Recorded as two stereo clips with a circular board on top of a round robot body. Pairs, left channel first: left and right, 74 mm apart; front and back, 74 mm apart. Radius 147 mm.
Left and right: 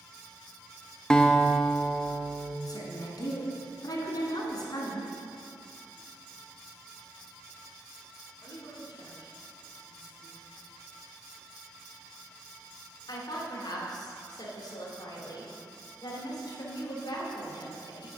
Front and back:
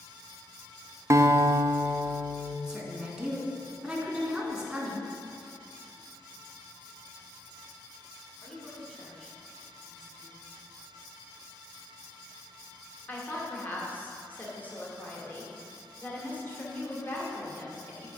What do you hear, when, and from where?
1.1 s a guitar: 165° left, 0.7 m
2.7 s a woman speaking: 95° left, 1.9 m
8.4 s a woman speaking: 80° left, 2 m
13.1 s a woman speaking: 65° left, 1.9 m